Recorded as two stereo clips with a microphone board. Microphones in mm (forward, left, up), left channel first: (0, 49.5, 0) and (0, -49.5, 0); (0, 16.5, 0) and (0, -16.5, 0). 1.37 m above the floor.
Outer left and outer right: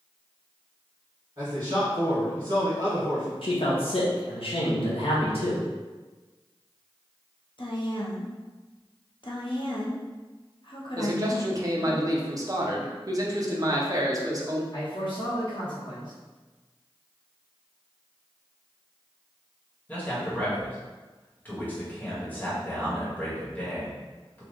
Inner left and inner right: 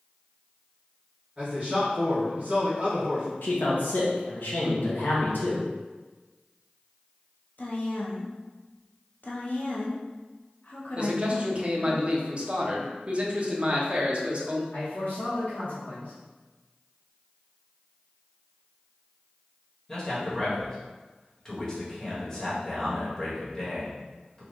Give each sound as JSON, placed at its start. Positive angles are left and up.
{"t": 1.4, "sound": "a man speaking", "side_deg": -45, "distance_m": 1.8}
{"t": 3.4, "sound": "a man speaking", "side_deg": 70, "distance_m": 0.8}
{"t": 7.6, "sound": "a woman speaking", "side_deg": 55, "distance_m": 0.8}
{"t": 11.0, "sound": "a man speaking", "side_deg": -35, "distance_m": 0.6}
{"t": 14.7, "sound": "a man speaking", "side_deg": 45, "distance_m": 0.9}
{"t": 19.9, "sound": "a man speaking", "side_deg": 15, "distance_m": 1.4}